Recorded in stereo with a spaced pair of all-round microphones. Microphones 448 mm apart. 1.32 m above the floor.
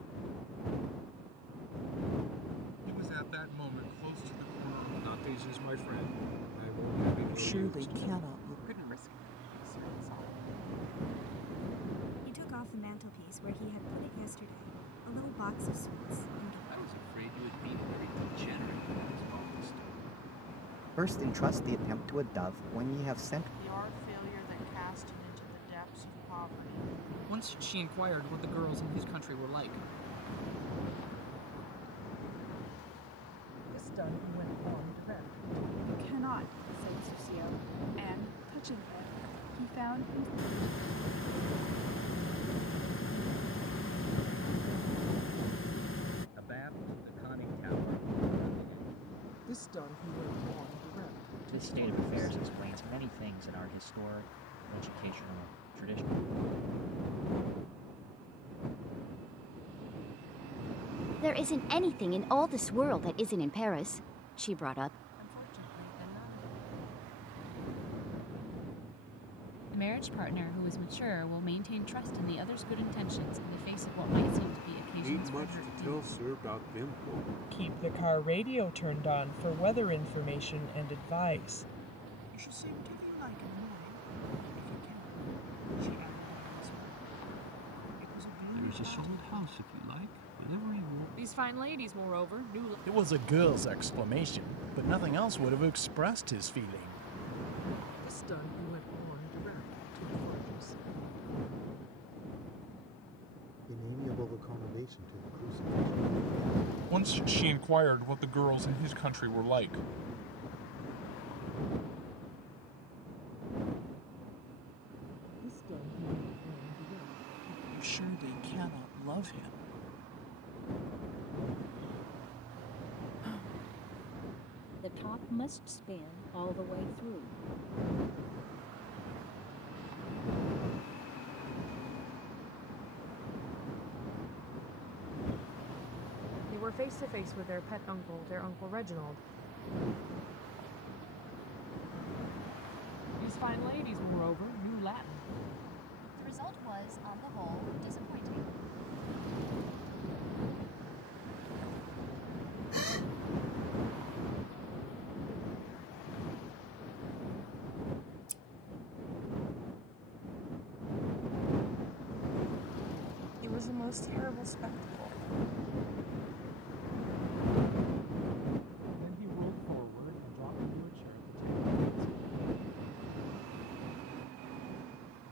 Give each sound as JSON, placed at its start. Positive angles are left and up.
{"t": 2.9, "sound": "a man speaking", "side_deg": -80}
{"t": 5.0, "sound": "a man speaking", "side_deg": -35}
{"t": 7.3, "sound": "a woman speaking", "side_deg": -5}
{"t": 8.7, "sound": "a woman speaking", "side_deg": -65}
{"t": 12.2, "sound": "a woman speaking", "side_deg": 40}
{"t": 16.7, "sound": "a man speaking", "side_deg": -55}
{"t": 21.0, "sound": "a man speaking", "side_deg": -5}
{"t": 23.6, "sound": "a woman speaking", "side_deg": 55}
{"t": 27.3, "sound": "a man speaking", "side_deg": -40}
{"t": 33.7, "sound": "a woman speaking", "side_deg": -75}
{"t": 35.9, "sound": "a woman speaking", "side_deg": -55}
{"t": 40.4, "sound": "a hiss", "side_deg": 30}
{"t": 46.4, "sound": "a man speaking", "side_deg": -80}
{"t": 49.5, "sound": "a woman speaking", "side_deg": 10}
{"t": 51.5, "sound": "a man speaking", "side_deg": -75}
{"t": 61.2, "sound": "a woman speaking", "side_deg": 0}
{"t": 65.2, "sound": "a woman speaking", "side_deg": -60}
{"t": 69.7, "sound": "a woman speaking", "side_deg": 70}
{"t": 75.0, "sound": "a man speaking", "side_deg": -5}
{"t": 77.5, "sound": "a woman speaking", "side_deg": 15}
{"t": 82.3, "sound": "a woman speaking", "side_deg": -90}
{"t": 88.5, "sound": "a man speaking", "side_deg": -60}
{"t": 91.2, "sound": "a woman speaking", "side_deg": -45}
{"t": 92.9, "sound": "a man speaking", "side_deg": -80}
{"t": 98.0, "sound": "a woman speaking", "side_deg": 35}
{"t": 103.7, "sound": "a man speaking", "side_deg": -10}
{"t": 106.9, "sound": "a man speaking", "side_deg": -80}
{"t": 115.4, "sound": "a woman speaking", "side_deg": -15}
{"t": 117.7, "sound": "a woman speaking", "side_deg": -65}
{"t": 123.2, "sound": "a gasp", "side_deg": 5}
{"t": 124.8, "sound": "a woman speaking", "side_deg": 15}
{"t": 136.5, "sound": "a woman speaking", "side_deg": -5}
{"t": 143.2, "sound": "a woman speaking", "side_deg": 50}
{"t": 146.2, "sound": "a woman speaking", "side_deg": -80}
{"t": 152.7, "sound": "a gasp", "side_deg": 50}
{"t": 158.3, "sound": "scissors", "side_deg": -35}
{"t": 163.4, "sound": "a woman speaking", "side_deg": -5}
{"t": 169.0, "sound": "a man speaking", "side_deg": -50}